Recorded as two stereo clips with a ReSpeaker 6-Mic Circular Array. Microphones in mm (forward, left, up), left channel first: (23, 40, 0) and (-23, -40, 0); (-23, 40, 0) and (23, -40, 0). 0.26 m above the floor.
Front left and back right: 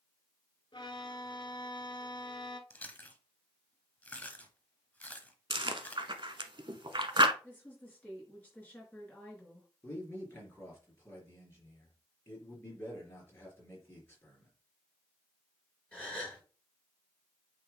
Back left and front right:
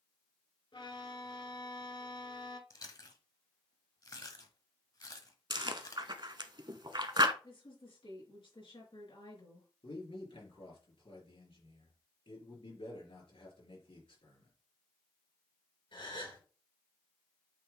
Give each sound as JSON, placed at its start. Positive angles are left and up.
{"t": 0.7, "sound": "a violin", "azimuth_deg": 90, "distance_m": 0.9}
{"t": 2.7, "sound": "chewing", "azimuth_deg": 125, "distance_m": 1.0}
{"t": 5.5, "sound": "chewing", "azimuth_deg": -95, "distance_m": 0.7}
{"t": 7.4, "sound": "a woman speaking", "azimuth_deg": 130, "distance_m": 4.5}
{"t": 9.8, "sound": "a man speaking", "azimuth_deg": 125, "distance_m": 4.5}
{"t": 15.9, "sound": "a gasp", "azimuth_deg": 135, "distance_m": 5.5}